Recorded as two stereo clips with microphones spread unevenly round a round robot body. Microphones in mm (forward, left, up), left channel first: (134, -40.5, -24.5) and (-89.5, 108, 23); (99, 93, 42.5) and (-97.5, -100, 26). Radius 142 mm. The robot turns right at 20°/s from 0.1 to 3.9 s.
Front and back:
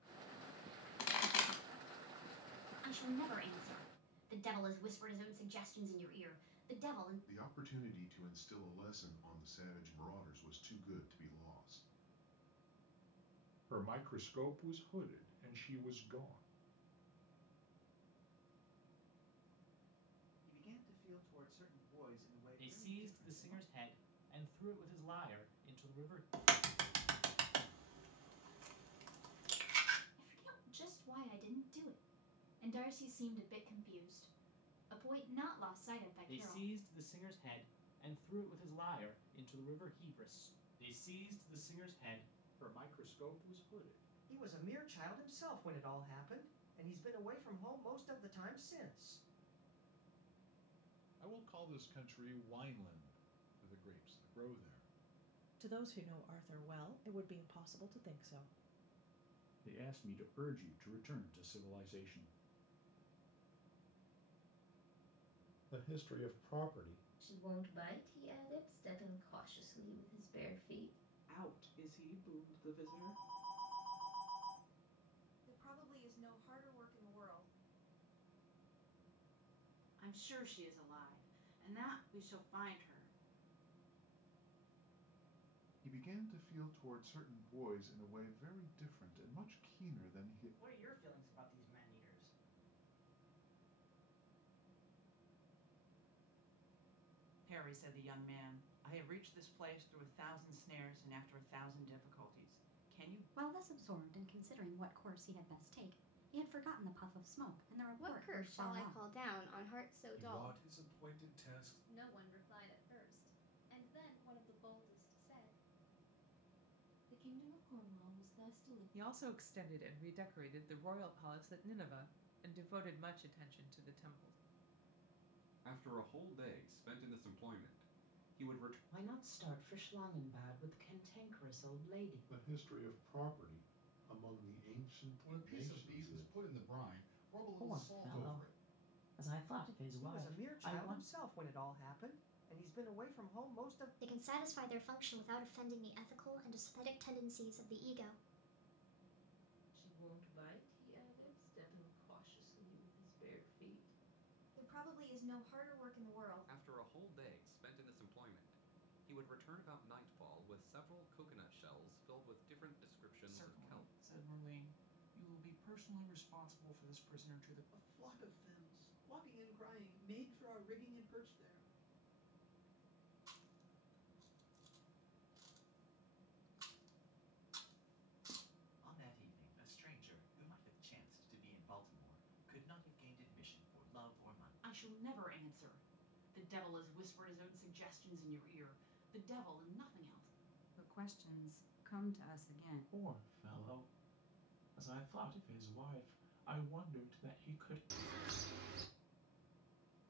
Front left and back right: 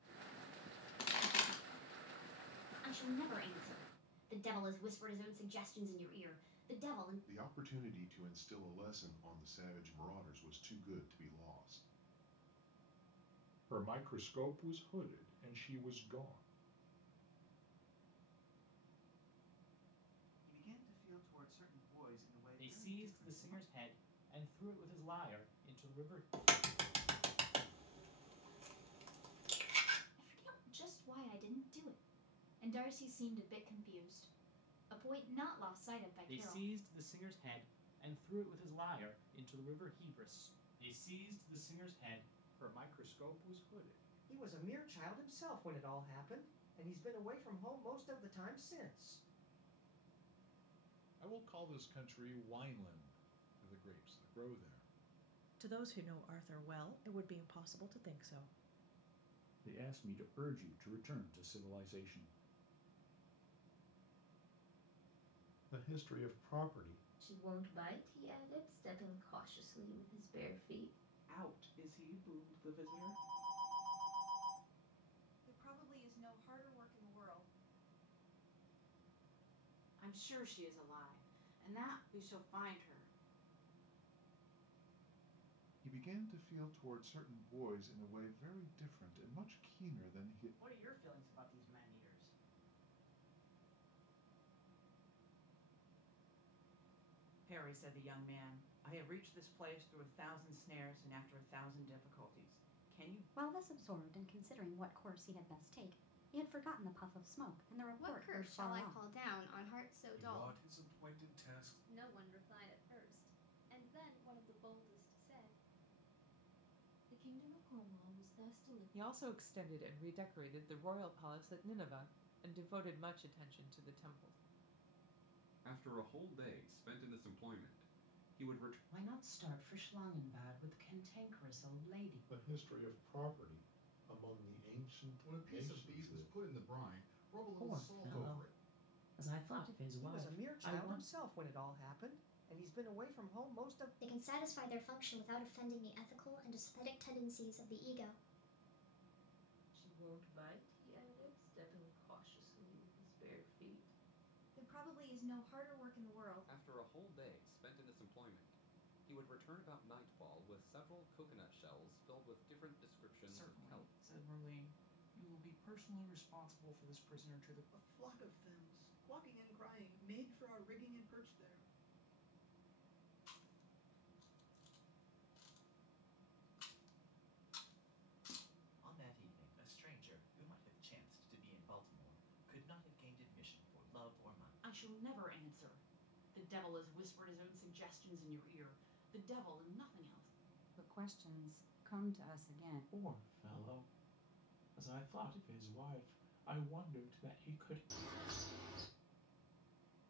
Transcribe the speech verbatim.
I shall never answer. The devil has whispered his own suggestions in your ear. The devil and... The opportunity to instill a lesson on the savage marauders was too good to be lost. Her microscope was hooded, and she was gone. He began to feel toward certain boys in a way... They seized the singer's head and threw it with his lyre into the river. I forget just why I didn't do it. And Darcy seemed a bit confused. A point not lost sight of by Carol. They seized the singer's head and threw it with his lyre into the river Hebrus. They seized the singer's head. Her microscope was hooded. He was a mere child himself when it all happened, and he's been away from home most of the time since. I will call this country Wineland, for the grapes that grow there. To those who know Arthur well, it would be impossible to think so. They asked me to urge you to return to civilization. A history of property. She won't bite, he added, stepping cautiously with his bare feet. Out, is he? Boomed the visitor. There probably is no harder work in the world. I'm sure she is alive, and that we shall find her. He began to feel toward certain boys in a way very different and much keener than he... What are your feelings about these man-eaters? Harry, said the young man, I have reached this place through a thousand snares and after a thousand difficulties. Can you... While thus absorbed in considering what course he had best take, he had forgotten the puff of smoke and the report. What curse shall I call down on hearts so dull? What is appointed task? No one replied at first, and then one of the boldest said, the kingdom of Cornwall was thus delivered. He also extended and redecorated the royal palace at Nineveh and devoted much attention to the temples. After a whole day spent in this employment, he would return. Why not start for Schlangenbad with the cantankerous old lady? A history of property among the ancient When a piece of beef was put in the brine, rub a little salt over it. As I thought of his wife. He was a mere child himself when it all happened, and he's been away from home most of... They can satisfy their function without offending the ethical and aesthetic tendencies of the ego. She won't bite, he added, stepping cautiously with his bare feet. There probably is no harder work in the world. After a whole day spent in this employment, he would return about nightfall with several coconut shells filled with different descriptions Certainly, of kelp. Said Merlin. You will be personally responsible for this prisoner to the... A flock of femmes, walking and crying, made for our rigging and perched there. On that evening, a stranger who might have chanced to be in Baltimore could not have gained admission for love or money. I shall never answer. The devil has whispered his own suggestions in your ear. The devil and nothing else. The questions come to us again. Poor fellow. As I thought of his wife, I wondered that he could...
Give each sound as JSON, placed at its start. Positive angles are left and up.
{"t": 1.0, "sound": "a pop", "azimuth_deg": -30, "distance_m": 1.0}
{"t": 2.8, "sound": "a woman speaking", "azimuth_deg": 140, "distance_m": 1.4}
{"t": 7.3, "sound": "a man speaking", "azimuth_deg": -75, "distance_m": 1.1}
{"t": 13.7, "sound": "a man speaking", "azimuth_deg": 180, "distance_m": 0.9}
{"t": 20.5, "sound": "a man speaking", "azimuth_deg": -110, "distance_m": 1.8}
{"t": 22.6, "sound": "a man speaking", "azimuth_deg": 145, "distance_m": 1.3}
{"t": 26.3, "sound": "a crack", "azimuth_deg": 170, "distance_m": 0.6}
{"t": 30.2, "sound": "a woman speaking", "azimuth_deg": -165, "distance_m": 1.7}
{"t": 36.3, "sound": "a man speaking", "azimuth_deg": -85, "distance_m": 0.7}
{"t": 40.8, "sound": "a man speaking", "azimuth_deg": -85, "distance_m": 2.5}
{"t": 42.6, "sound": "a man speaking", "azimuth_deg": -95, "distance_m": 1.4}
{"t": 44.3, "sound": "a man speaking", "azimuth_deg": 150, "distance_m": 1.0}
{"t": 51.2, "sound": "a man speaking", "azimuth_deg": -150, "distance_m": 0.7}
{"t": 55.6, "sound": "a woman speaking", "azimuth_deg": -145, "distance_m": 0.5}
{"t": 59.6, "sound": "a man speaking", "azimuth_deg": -85, "distance_m": 0.6}
{"t": 65.7, "sound": "a man speaking", "azimuth_deg": 30, "distance_m": 0.9}
{"t": 67.2, "sound": "a woman speaking", "azimuth_deg": -85, "distance_m": 1.9}
{"t": 71.3, "sound": "a woman speaking", "azimuth_deg": -60, "distance_m": 1.7}
{"t": 72.9, "sound": "a phone ringing", "azimuth_deg": -125, "distance_m": 2.5}
{"t": 75.5, "sound": "a woman speaking", "azimuth_deg": -140, "distance_m": 3.0}
{"t": 80.0, "sound": "a woman speaking", "azimuth_deg": -160, "distance_m": 2.0}
{"t": 85.8, "sound": "a man speaking", "azimuth_deg": -115, "distance_m": 0.8}
{"t": 90.6, "sound": "a man speaking", "azimuth_deg": -120, "distance_m": 2.5}
{"t": 97.5, "sound": "a woman speaking", "azimuth_deg": 145, "distance_m": 1.1}
{"t": 103.4, "sound": "a woman speaking", "azimuth_deg": 145, "distance_m": 0.9}
{"t": 108.0, "sound": "a woman speaking", "azimuth_deg": 45, "distance_m": 0.7}
{"t": 110.2, "sound": "a man speaking", "azimuth_deg": -110, "distance_m": 2.5}
{"t": 111.9, "sound": "a woman speaking", "azimuth_deg": -80, "distance_m": 1.2}
{"t": 117.1, "sound": "a woman speaking", "azimuth_deg": -140, "distance_m": 1.9}
{"t": 118.9, "sound": "a woman speaking", "azimuth_deg": -175, "distance_m": 0.6}
{"t": 125.7, "sound": "a man speaking", "azimuth_deg": -175, "distance_m": 0.7}
{"t": 128.9, "sound": "a woman speaking", "azimuth_deg": -125, "distance_m": 2.5}
{"t": 132.3, "sound": "a man speaking", "azimuth_deg": -135, "distance_m": 3.0}
{"t": 135.2, "sound": "a man speaking", "azimuth_deg": 170, "distance_m": 2.0}
{"t": 137.6, "sound": "a woman speaking", "azimuth_deg": -120, "distance_m": 0.7}
{"t": 140.0, "sound": "a man speaking", "azimuth_deg": -80, "distance_m": 0.7}
{"t": 144.0, "sound": "a woman speaking", "azimuth_deg": 100, "distance_m": 0.7}
{"t": 149.7, "sound": "a woman speaking", "azimuth_deg": -95, "distance_m": 2.0}
{"t": 154.6, "sound": "a woman speaking", "azimuth_deg": 140, "distance_m": 1.5}
{"t": 156.5, "sound": "a man speaking", "azimuth_deg": 115, "distance_m": 0.8}
{"t": 163.3, "sound": "a woman speaking", "azimuth_deg": 140, "distance_m": 1.3}
{"t": 167.7, "sound": "a man speaking", "azimuth_deg": -135, "distance_m": 2.0}
{"t": 173.3, "sound": "chewing", "azimuth_deg": 75, "distance_m": 0.6}
{"t": 178.8, "sound": "a man speaking", "azimuth_deg": -155, "distance_m": 2.5}
{"t": 184.6, "sound": "a woman speaking", "azimuth_deg": -170, "distance_m": 1.6}
{"t": 190.8, "sound": "a woman speaking", "azimuth_deg": -65, "distance_m": 0.6}
{"t": 192.9, "sound": "a woman speaking", "azimuth_deg": 160, "distance_m": 1.3}
{"t": 197.9, "sound": "a bird", "azimuth_deg": 150, "distance_m": 0.5}